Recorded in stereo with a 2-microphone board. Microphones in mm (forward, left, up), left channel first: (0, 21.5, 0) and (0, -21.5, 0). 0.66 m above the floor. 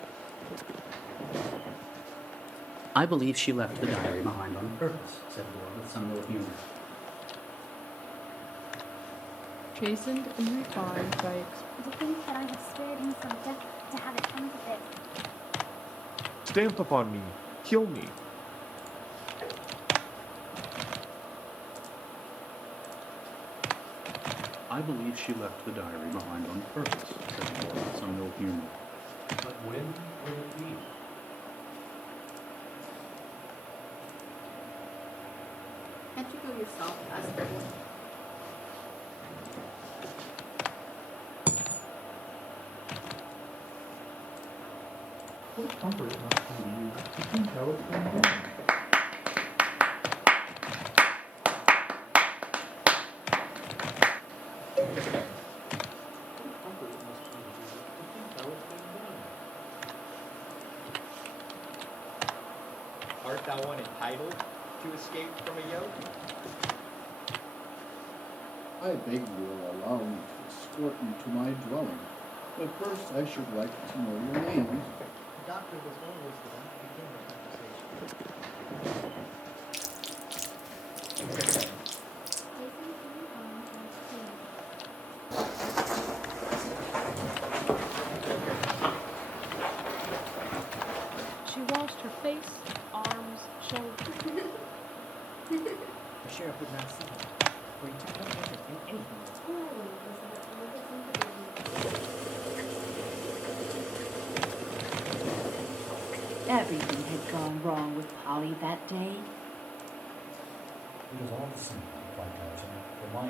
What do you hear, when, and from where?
3.0 s a man speaking: 30° right (ahead or behind), 0.6 m; by 6.6 s 40° left (ahead or behind), 3.5 m
9.8 s a woman speaking: 20° left (ahead or behind), 0.7 m
11.8 s a woman speaking: 65° left (ahead or behind), 1.1 m
16.5 s a man speaking: 20° left (ahead or behind), 0.5 m
19.4 s tapping: 15° left (ahead or behind), 5.5 m
24.7 s a man speaking: 30° right (ahead or behind), 0.8 m
29.4 s a man speaking: 35° left (ahead or behind), 6 m
36.2 s a woman speaking: 50° left (ahead or behind), 1.5 m
41.5 s a dropped coin: 40° right (ahead or behind), 0.7 m
45.6 s a man speaking: 5° right (ahead or behind), 3.5 m
48.2 s a clap: 30° right (ahead or behind), 0.5 m
54.8 s a cowbell: 20° right (ahead or behind), 0.5 m
56.4 s a man speaking: 5° left (ahead or behind), 1.5 m
63.2 s a man speaking: 20° left (ahead or behind), 2.5 m
68.8 s a man speaking: 15° left (ahead or behind), 8 m
75.4 s a man speaking: 15° left (ahead or behind), 2.5 m
79.7 s chewing: 5° right (ahead or behind), 1.2 m
82.5 s a woman speaking: 35° left (ahead or behind), 8.5 m
85.3 s running footsteps: centre (ahead or behind), 1.6 m; by 91.3 s 25° left (ahead or behind), 5 m
91.5 s a woman speaking: 30° right (ahead or behind), 0.6 m
94.1 s a giggle: 25° left (ahead or behind), 7.5 m
96.2 s a man speaking: 20° left (ahead or behind), 1.2 m
99.4 s a woman speaking: 10° left (ahead or behind), 6 m
101.6 s boiling: 10° left (ahead or behind), 8 m
106.5 s a woman speaking: 50° right (ahead or behind), 1.3 m
111.1 s a man speaking: 60° right (ahead or behind), 3.5 m